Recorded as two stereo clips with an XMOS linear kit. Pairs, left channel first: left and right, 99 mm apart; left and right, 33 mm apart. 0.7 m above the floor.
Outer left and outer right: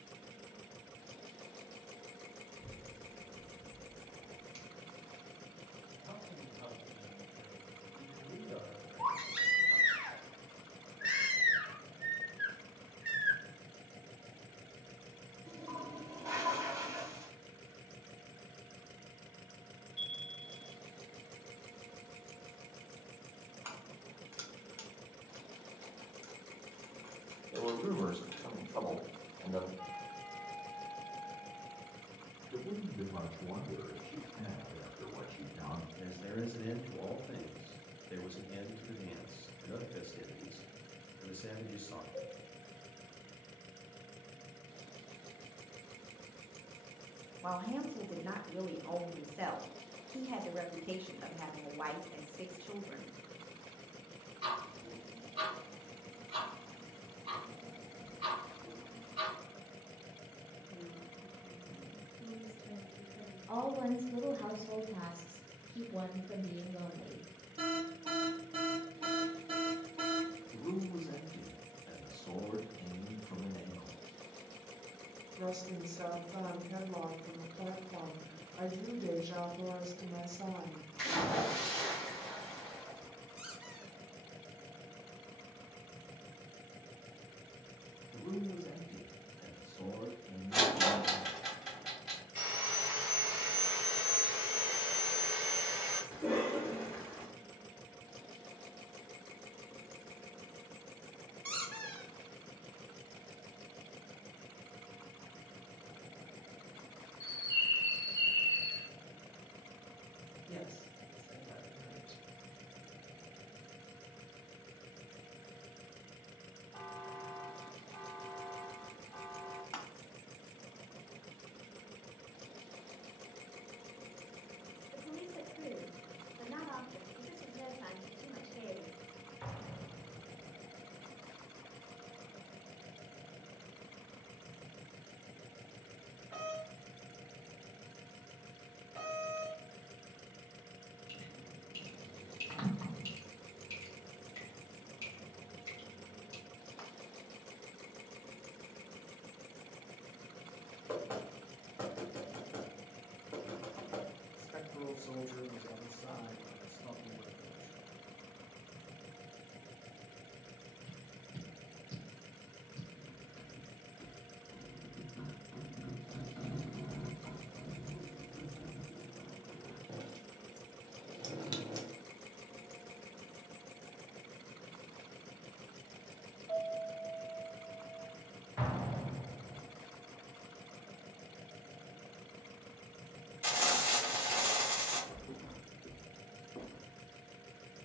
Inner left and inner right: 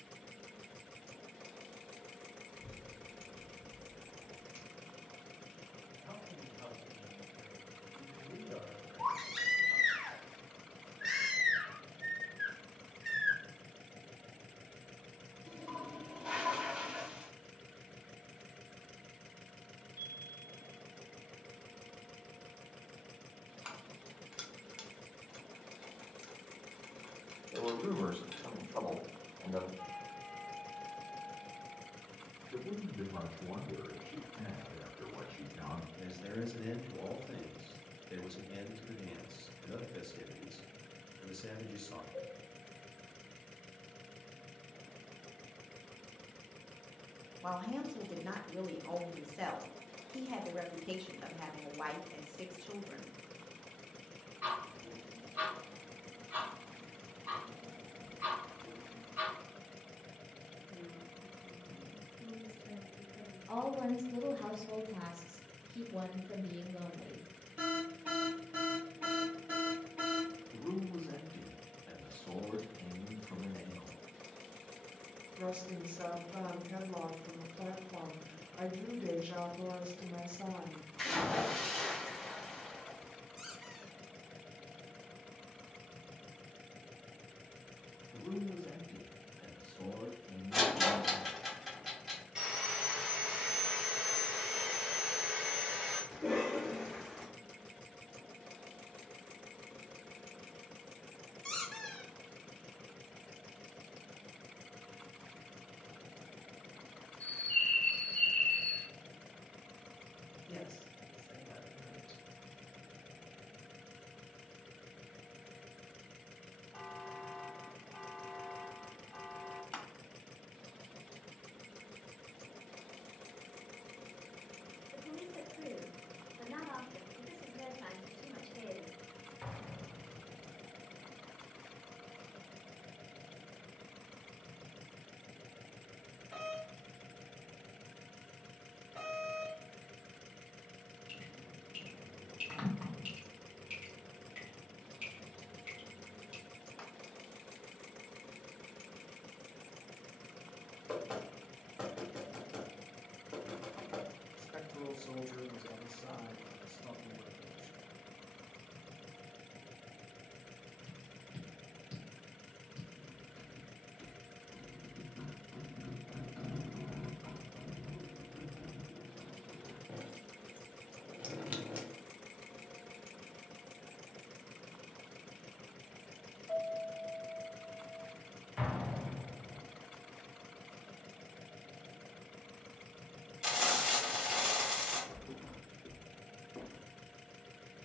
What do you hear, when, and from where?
2.5 s a child speaking: 20° left (ahead or behind), 0.6 m; by 4.4 s 55° right (ahead or behind), 1.1 m
4.5 s a finger snap: 65° right (ahead or behind), 1.9 m
5.9 s a man speaking: 55° right (ahead or behind), 1.4 m
9.0 s a baby crying: 15° right (ahead or behind), 0.6 m
15.5 s a toilet flushing: 30° right (ahead or behind), 0.5 m
20.0 s a chime: 75° right (ahead or behind), 1.2 m
23.6 s keys jangling: 25° right (ahead or behind), 0.6 m
27.5 s a man speaking: 50° right (ahead or behind), 1.6 m
29.8 s a flute: 15° left (ahead or behind), 0.5 m
32.5 s a man speaking: 40° right (ahead or behind), 1.8 m
36.0 s a man speaking: 15° left (ahead or behind), 0.6 m
42.1 s a cowbell: 30° left (ahead or behind), 0.7 m
47.4 s a woman speaking: 20° right (ahead or behind), 0.6 m
54.4 s ticking: 80° right, 1.5 m
60.7 s a woman speaking: 35° left (ahead or behind), 0.8 m
63.5 s a woman speaking: 20° right (ahead or behind), 0.7 m
67.6 s an alarm: 60° right (ahead or behind), 0.8 m
70.5 s a man speaking: 35° left (ahead or behind), 0.7 m
75.4 s a woman speaking: 35° right (ahead or behind), 0.8 m
81.0 s a splash: 5° left (ahead or behind), 1.3 m
83.4 s a squeak: 10° right (ahead or behind), 0.6 m
88.1 s a man speaking: 25° left (ahead or behind), 0.9 m
90.5 s a rattle: centre (ahead or behind), 1.0 m
92.3 s sawing: 20° right (ahead or behind), 1.7 m
96.1 s a cough: 5° right (ahead or behind), 1.3 m
101.5 s a squeak: 15° left (ahead or behind), 0.9 m
107.2 s a bird: 35° left (ahead or behind), 1.4 m
110.5 s a woman speaking: 15° left (ahead or behind), 1.0 m
116.7 s a buzzer: 10° left (ahead or behind), 1.0 m
119.7 s crushing: 30° left (ahead or behind), 1.0 m
124.9 s a woman speaking: 10° left (ahead or behind), 0.9 m
129.4 s an explosion: centre (ahead or behind), 0.6 m
136.3 s a doorbell: 20° right (ahead or behind), 1.5 m
141.1 s dripping: 35° right (ahead or behind), 1.3 m
146.8 s crushing: 25° left (ahead or behind), 1.1 m
150.9 s knocking: 25° right (ahead or behind), 0.7 m
154.4 s a man speaking: 20° left (ahead or behind), 0.5 m
160.9 s tapping: 35° right (ahead or behind), 1.2 m
163.0 s cutlery clinking: 15° left (ahead or behind), 1.2 m
169.9 s dripping: 45° right (ahead or behind), 0.5 m
176.5 s a piano: 55° left (ahead or behind), 0.8 m
178.6 s an explosion: 40° right (ahead or behind), 1.1 m
183.4 s frying: 20° right (ahead or behind), 1.3 m
185.1 s a thud: 40° left (ahead or behind), 0.6 m